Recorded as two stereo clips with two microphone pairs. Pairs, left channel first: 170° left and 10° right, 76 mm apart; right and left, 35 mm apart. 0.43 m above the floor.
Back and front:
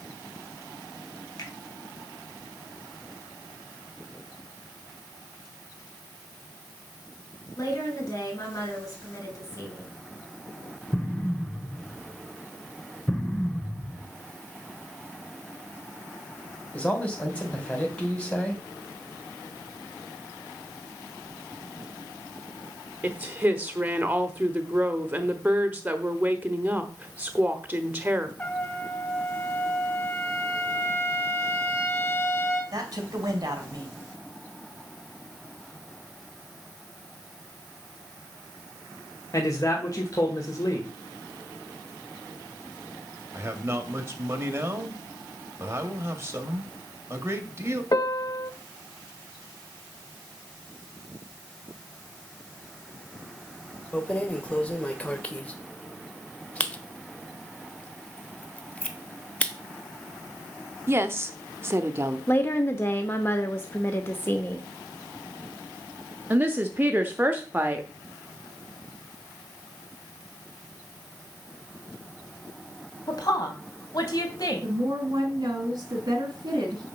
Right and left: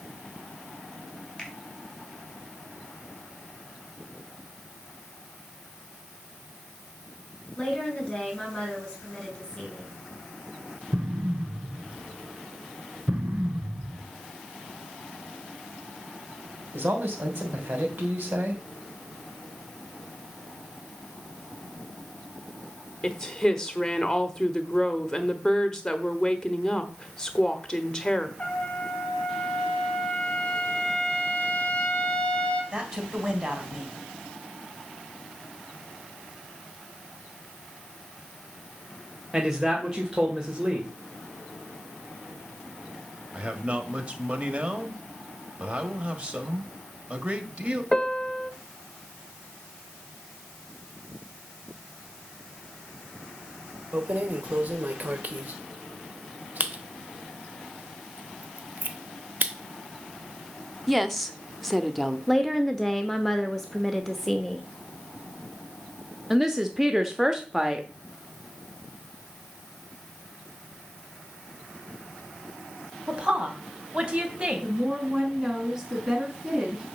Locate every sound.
1.4 s a finger snap: 165° right, 3 m
7.6 s a woman speaking: 150° right, 5 m
10.9 s an explosion: 100° left, 1.1 m
16.7 s a man speaking: 100° left, 3 m
23.0 s a woman speaking: 40° right, 1.1 m
28.4 s a trumpet: 135° right, 2.0 m
32.7 s a man speaking: 25° left, 2.5 m
39.3 s a man speaking: 155° left, 2 m
43.3 s a man speaking: 40° left, 1.8 m
47.9 s a piano: 165° right, 0.6 m
53.9 s keys jangling: 100° left, 1.0 m
60.9 s a woman speaking: 5° right, 1.0 m
62.3 s a woman speaking: 175° right, 0.9 m
66.3 s a woman speaking: 20° left, 1.0 m
73.1 s a woman speaking: 140° left, 2.5 m
74.6 s a woman speaking: 15° left, 3 m